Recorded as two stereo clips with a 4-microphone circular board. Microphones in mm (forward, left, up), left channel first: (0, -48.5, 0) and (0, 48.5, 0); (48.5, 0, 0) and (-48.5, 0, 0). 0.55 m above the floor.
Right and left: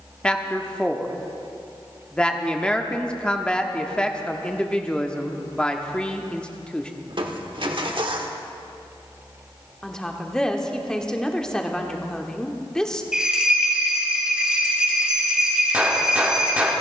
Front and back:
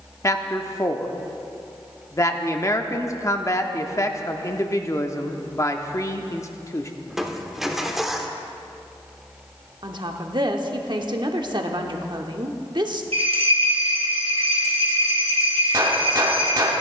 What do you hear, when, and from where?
0.2 s a man speaking: 15° right, 0.9 m
7.1 s crushing: 95° left, 1.0 m
9.8 s a woman speaking: 170° right, 1.1 m
13.1 s a bell: 175° left, 3 m
15.7 s a gunshot: 160° left, 1.5 m